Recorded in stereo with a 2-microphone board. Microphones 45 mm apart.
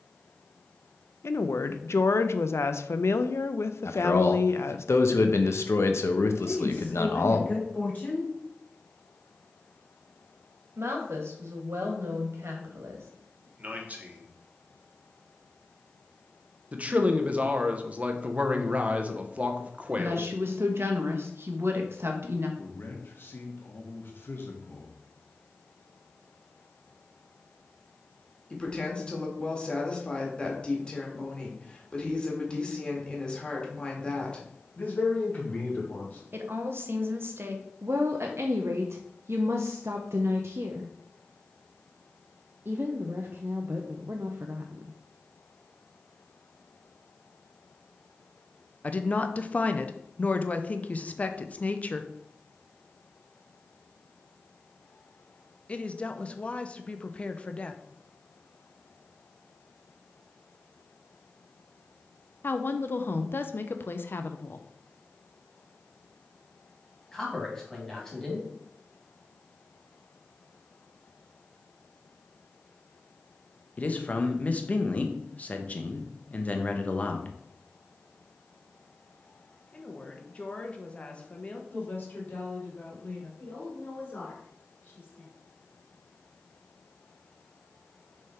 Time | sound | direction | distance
1.2 | a woman speaking | 80° left | 0.5 m
3.9 | a man speaking | 80° left | 0.8 m
6.4 | a woman speaking | 35° left (ahead or behind) | 3 m
10.8 | a woman speaking | 80° right | 1.8 m
13.6 | a man speaking | 35° right (ahead or behind) | 1.3 m
16.7 | a man speaking | 30° right (ahead or behind) | 0.8 m
20.0 | a woman speaking | 65° right (ahead or behind) | 1.0 m
22.6 | a man speaking | 55° left (ahead or behind) | 1.3 m
28.5 | a woman speaking | 20° left (ahead or behind) | 1.7 m
34.8 | a man speaking | 35° left (ahead or behind) | 2 m
36.3 | a woman speaking | 55° right (ahead or behind) | 0.9 m
37.8 | a woman speaking | 80° right | 0.6 m
42.6 | a woman speaking | 55° right (ahead or behind) | 0.6 m
48.8 | a woman speaking | 35° left (ahead or behind) | 0.6 m
55.7 | a woman speaking | 30° left (ahead or behind) | 0.6 m
62.4 | a woman speaking | 55° left (ahead or behind) | 0.6 m
67.1 | a man speaking | 10° left (ahead or behind) | 2 m
73.8 | a man speaking | 35° left (ahead or behind) | 0.9 m
79.7 | a woman speaking | 30° left (ahead or behind) | 1.1 m
81.7 | a woman speaking | 45° left (ahead or behind) | 2.5 m
83.4 | a woman speaking | 45° left (ahead or behind) | 3 m